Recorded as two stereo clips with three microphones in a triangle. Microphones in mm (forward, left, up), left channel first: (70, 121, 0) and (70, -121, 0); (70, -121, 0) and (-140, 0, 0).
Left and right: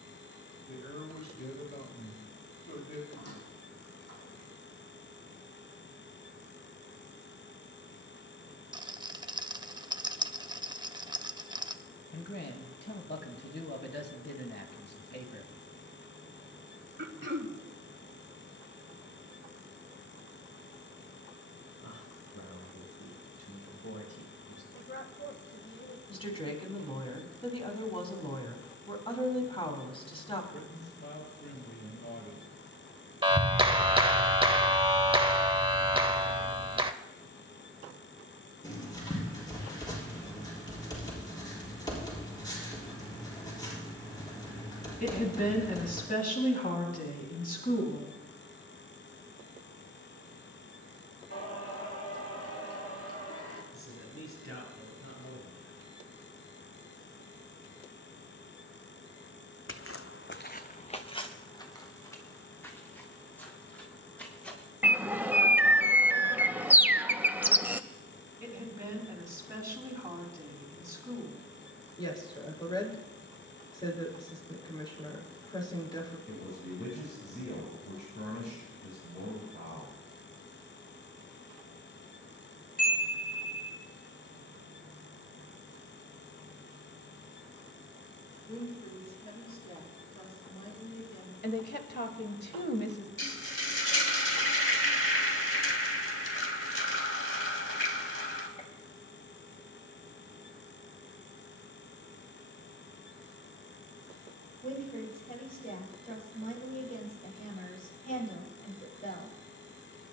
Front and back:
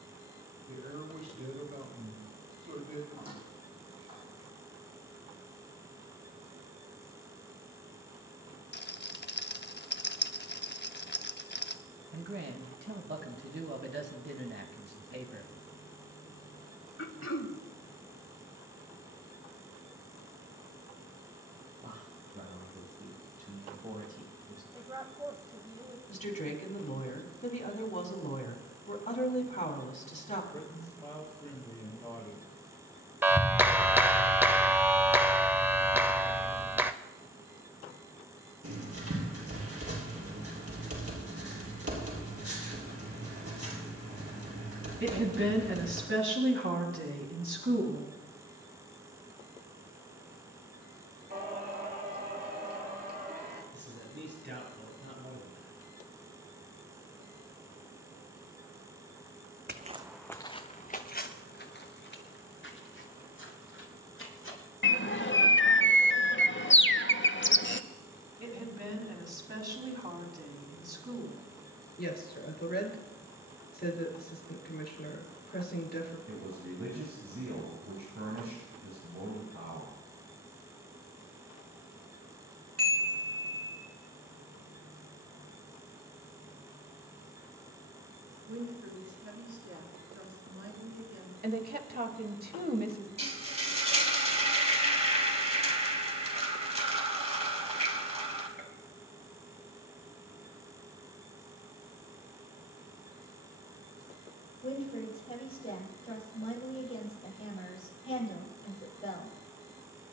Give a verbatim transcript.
The air was dead about me, so dead. And Graham, tell Buckham to do up a dozen dinner napkins and paper. Mister Drake and the lawyer, though the other was a lawyer, were utterly powerless to stop Britton smiled grimly and nodded. It had been an especially hard day in school. This is at least doubtful, if not more than that. It had been an especially hard day in school. Yes, Sir Ethelred, said the Assistant Commissioner, pressing deference. It was religious zeal which furnished this mortal power. Winfrey's heavy step pressed mightily against, and they kept talking to Missus Winfrey's heavy staff thrust mightily against the hammer's handle as it fell.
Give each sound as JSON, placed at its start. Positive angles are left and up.
{"t": 0.7, "sound": "a man speaking", "azimuth_deg": 115, "distance_m": 2.0}
{"t": 3.1, "sound": "a squeak", "azimuth_deg": 85, "distance_m": 4.0}
{"t": 8.7, "sound": "a rattle", "azimuth_deg": -25, "distance_m": 0.5}
{"t": 12.1, "sound": "a man speaking", "azimuth_deg": 125, "distance_m": 2.0}
{"t": 17.0, "sound": "throat clearing", "azimuth_deg": -55, "distance_m": 1.2}
{"t": 21.8, "sound": "a man speaking", "azimuth_deg": 95, "distance_m": 8.0}
{"t": 24.7, "sound": "a woman speaking", "azimuth_deg": 80, "distance_m": 1.6}
{"t": 26.1, "sound": "a woman speaking", "azimuth_deg": 25, "distance_m": 3.5}
{"t": 30.5, "sound": "a man speaking", "azimuth_deg": 45, "distance_m": 5.5}
{"t": 33.2, "sound": "a clap", "azimuth_deg": -135, "distance_m": 0.7}
{"t": 38.6, "sound": "writing", "azimuth_deg": 165, "distance_m": 6.5}
{"t": 45.0, "sound": "a woman speaking", "azimuth_deg": 135, "distance_m": 2.5}
{"t": 51.3, "sound": "singing", "azimuth_deg": 105, "distance_m": 5.0}
{"t": 53.7, "sound": "a man speaking", "azimuth_deg": 110, "distance_m": 7.0}
{"t": 59.7, "sound": "footsteps", "azimuth_deg": 110, "distance_m": 0.8}
{"t": 64.8, "sound": "a bird", "azimuth_deg": -5, "distance_m": 0.5}
{"t": 68.4, "sound": "a woman speaking", "azimuth_deg": -165, "distance_m": 3.0}
{"t": 72.0, "sound": "a woman speaking", "azimuth_deg": 15, "distance_m": 5.0}
{"t": 76.3, "sound": "a man speaking", "azimuth_deg": 135, "distance_m": 6.5}
{"t": 82.8, "sound": "a chime", "azimuth_deg": 140, "distance_m": 7.5}
{"t": 88.5, "sound": "a woman speaking", "azimuth_deg": 155, "distance_m": 4.0}
{"t": 91.4, "sound": "a woman speaking", "azimuth_deg": 115, "distance_m": 1.3}
{"t": 93.2, "sound": "frying", "azimuth_deg": 90, "distance_m": 2.5}
{"t": 98.6, "sound": "a gunshot", "azimuth_deg": 145, "distance_m": 2.0}
{"t": 104.6, "sound": "a woman speaking", "azimuth_deg": 35, "distance_m": 7.5}